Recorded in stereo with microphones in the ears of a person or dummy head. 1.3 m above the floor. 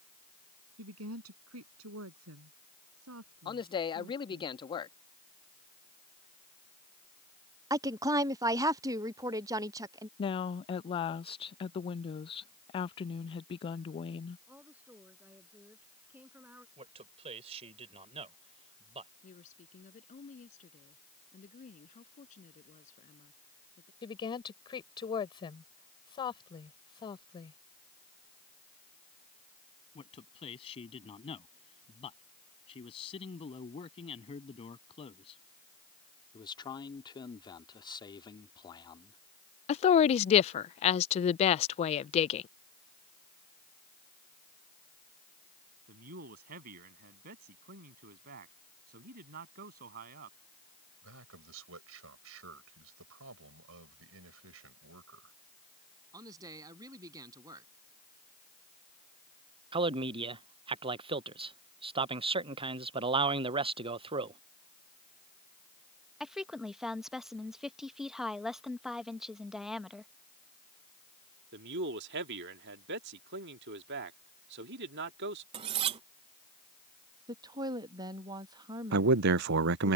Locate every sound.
0.8 s a woman speaking: 85° right; by 4.5 s 80° right
3.5 s a man speaking: 25° left (ahead or behind)
7.7 s a woman speaking: 20° right (ahead or behind)
10.2 s a woman speaking: 30° left (ahead or behind)
14.5 s a woman speaking: 10° right (ahead or behind)
16.8 s a man speaking: 35° right (ahead or behind)
19.2 s a woman speaking: 45° left (ahead or behind)
24.0 s a woman speaking: 25° left (ahead or behind)
29.9 s a man speaking: 35° left (ahead or behind)
36.3 s a man speaking: 20° left (ahead or behind)
39.7 s a woman speaking: 40° left (ahead or behind)
45.9 s a man speaking: 50° right (ahead or behind)
51.0 s a man speaking: 80° right
56.1 s a man speaking: 20° right (ahead or behind)
59.7 s a man speaking: 30° right (ahead or behind)
66.2 s a woman speaking: 5° right (ahead or behind)
71.5 s a man speaking: 65° right (ahead or behind)
75.5 s cutlery clinking: 25° right (ahead or behind)
77.3 s a woman speaking: 25° right (ahead or behind)
78.9 s a man speaking: 60° right (ahead or behind)